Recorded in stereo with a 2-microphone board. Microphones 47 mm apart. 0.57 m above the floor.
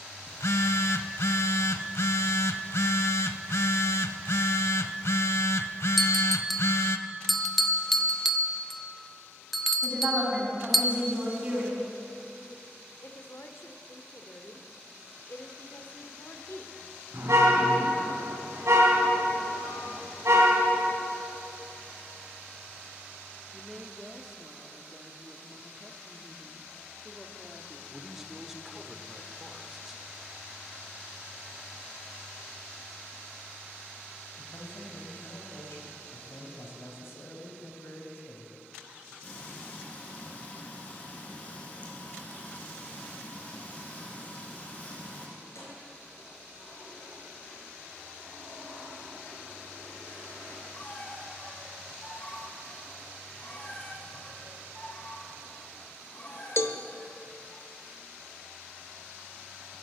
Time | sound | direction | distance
0.3 | a phone buzzing | 70° left (ahead or behind) | 0.7 m
6.0 | a bell | centre (ahead or behind) | 0.8 m
9.8 | a woman speaking | 25° right (ahead or behind) | 5.5 m
13.0 | a woman speaking | 60° left (ahead or behind) | 1.3 m
17.1 | a car horn | 80° right | 3 m
23.5 | a woman speaking | centre (ahead or behind) | 1.2 m
27.9 | a man speaking | 5° right (ahead or behind) | 1.3 m
34.4 | a man speaking | 60° left (ahead or behind) | 3.5 m
39.2 | frying | 30° left (ahead or behind) | 3 m
45.4 | keys jangling | 75° left (ahead or behind) | 5.5 m
50.7 | a squeak | 35° left (ahead or behind) | 3 m
56.6 | a cowbell | 60° left (ahead or behind) | 0.8 m